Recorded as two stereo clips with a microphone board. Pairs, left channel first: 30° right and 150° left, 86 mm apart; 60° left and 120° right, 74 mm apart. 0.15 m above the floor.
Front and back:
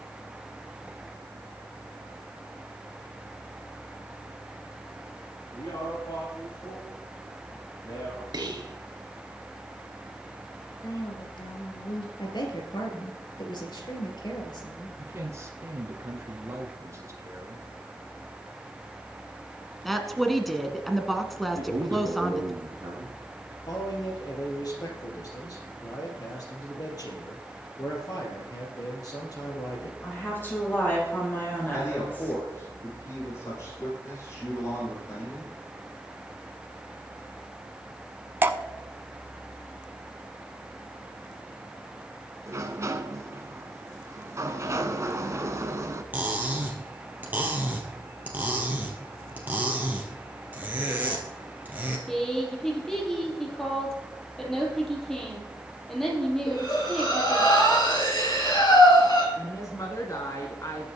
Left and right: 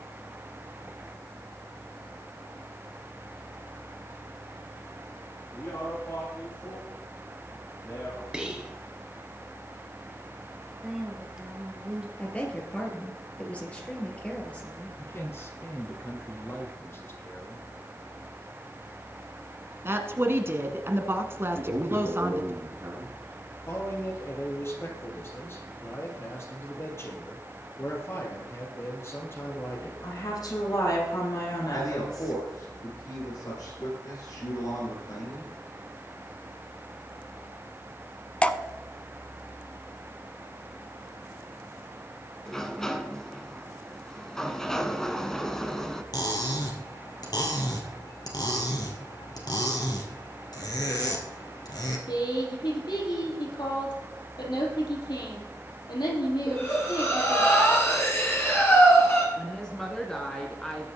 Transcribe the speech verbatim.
We are upon people. They are. Oh, um, I beg your pardon. It was extremely careless of me. I can't stand the country life, Missus Carroll. That's what he did, and the box lasted close on to him. Following it at a respectful distance, Wyatt passed into the bedchamber, where a fire had been some time lighted. I have to rely upon my own efforts. As a force, did he with such swiftness shoot along the plane? Piggy, piggy, piggy, he called, but no piggy came. And then he knew he came echoing. When his mother died, I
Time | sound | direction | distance
5.5 | a man speaking | 5° left | 7 m
8.3 | whispering | 165° left | 3 m
10.8 | a woman speaking | 45° right | 3 m
12.2 | a woman speaking | 10° right | 3.5 m
15.0 | a man speaking | 105° left | 2.5 m
19.9 | a woman speaking | 115° right | 1.5 m
21.6 | a man speaking | 175° right | 6 m
23.7 | a man speaking | 10° left | 4 m
30.0 | a woman speaking | 35° left | 5.5 m
31.7 | a man speaking | 25° left | 7 m
38.4 | dripping | 115° left | 0.6 m
42.5 | a sliding door | 140° left | 1.0 m
46.1 | cutlery clinking | 80° left | 2.5 m
52.1 | a woman speaking | 55° left | 4 m
56.5 | breathing | 5° left | 3.5 m
59.4 | a woman speaking | 15° right | 1.4 m